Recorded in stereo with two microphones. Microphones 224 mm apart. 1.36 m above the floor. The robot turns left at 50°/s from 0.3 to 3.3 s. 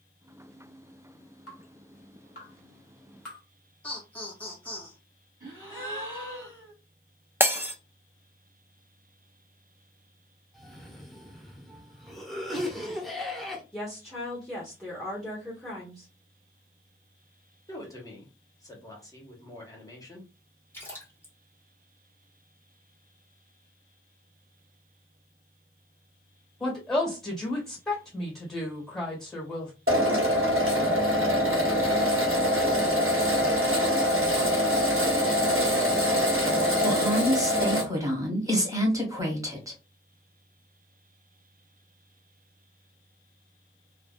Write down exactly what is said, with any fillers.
Yes, child, yes, there are darker crimes. Show it to me, said Blassie with more animation. What else did you expect me to do? Cried Sir Wilf. The harness they put on is antiquated.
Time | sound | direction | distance
1.5 | dripping | 85° left | 1.2 m
3.8 | laughter | 10° left (ahead or behind) | 1.3 m
5.4 | a gasp | 10° right (ahead or behind) | 1.6 m
7.4 | breaking glass | 10° right (ahead or behind) | 0.5 m
10.5 | a cough | centre (ahead or behind) | 0.8 m
13.7 | a woman speaking | centre (ahead or behind) | 1.1 m
17.7 | a woman speaking | 15° left (ahead or behind) | 1.0 m
20.7 | a splash | 10° left (ahead or behind) | 1.0 m
26.6 | a woman speaking | centre (ahead or behind) | 1.3 m
29.9 | a drill | 70° right (ahead or behind) | 1.0 m
36.8 | a woman speaking | 15° right (ahead or behind) | 0.9 m